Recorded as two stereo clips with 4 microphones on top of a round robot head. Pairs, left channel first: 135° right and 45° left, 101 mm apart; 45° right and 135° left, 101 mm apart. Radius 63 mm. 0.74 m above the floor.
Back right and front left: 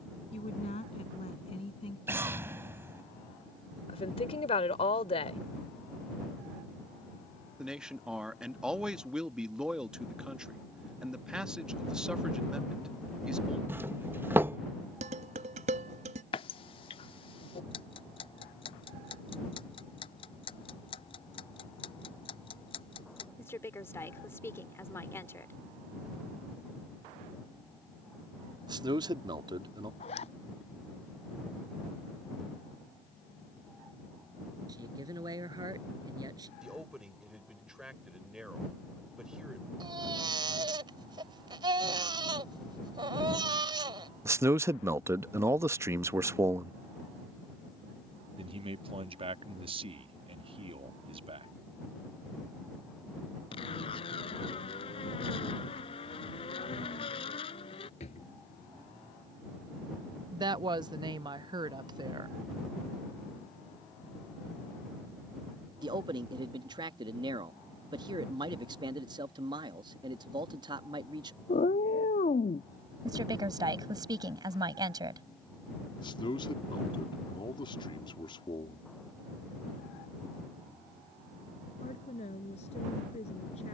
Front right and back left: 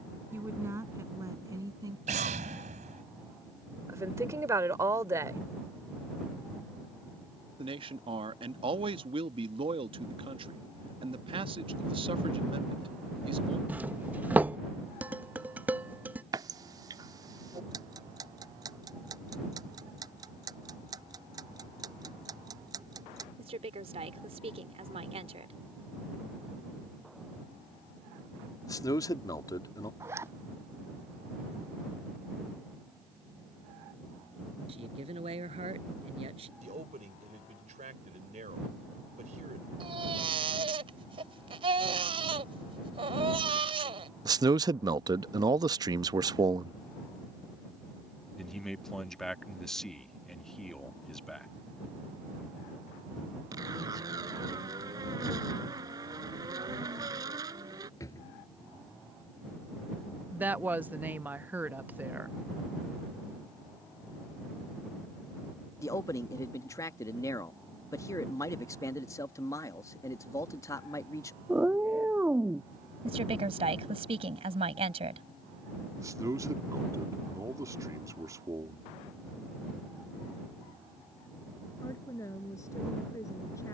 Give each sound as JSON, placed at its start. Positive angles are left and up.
{"t": 0.3, "sound": "a woman speaking", "azimuth_deg": -155}
{"t": 2.1, "sound": "an explosion", "azimuth_deg": 115}
{"t": 3.9, "sound": "a woman speaking", "azimuth_deg": -165}
{"t": 7.6, "sound": "a man speaking", "azimuth_deg": 125}
{"t": 13.7, "sound": "a doorbell", "azimuth_deg": 85}
{"t": 15.0, "sound": "dishes clattering", "azimuth_deg": 60}
{"t": 16.3, "sound": "a running tap", "azimuth_deg": -170}
{"t": 17.7, "sound": "ticking", "azimuth_deg": -170}
{"t": 23.4, "sound": "a woman speaking", "azimuth_deg": 160}
{"t": 28.7, "sound": "a man speaking", "azimuth_deg": 5}
{"t": 30.0, "sound": "a zipper", "azimuth_deg": -160}
{"t": 34.7, "sound": "a man speaking", "azimuth_deg": 100}
{"t": 36.6, "sound": "a man speaking", "azimuth_deg": 130}
{"t": 39.8, "sound": "a baby crying", "azimuth_deg": 95}
{"t": 44.2, "sound": "a man speaking", "azimuth_deg": 100}
{"t": 48.4, "sound": "a man speaking", "azimuth_deg": 40}
{"t": 53.5, "sound": "a zipper", "azimuth_deg": -170}
{"t": 58.0, "sound": "a drawer", "azimuth_deg": -105}
{"t": 60.3, "sound": "a woman speaking", "azimuth_deg": 70}
{"t": 65.8, "sound": "a man speaking", "azimuth_deg": 10}
{"t": 71.5, "sound": "a cat meowing", "azimuth_deg": -145}
{"t": 73.0, "sound": "a woman speaking", "azimuth_deg": 100}
{"t": 76.0, "sound": "a man speaking", "azimuth_deg": -170}
{"t": 81.8, "sound": "a woman speaking", "azimuth_deg": -110}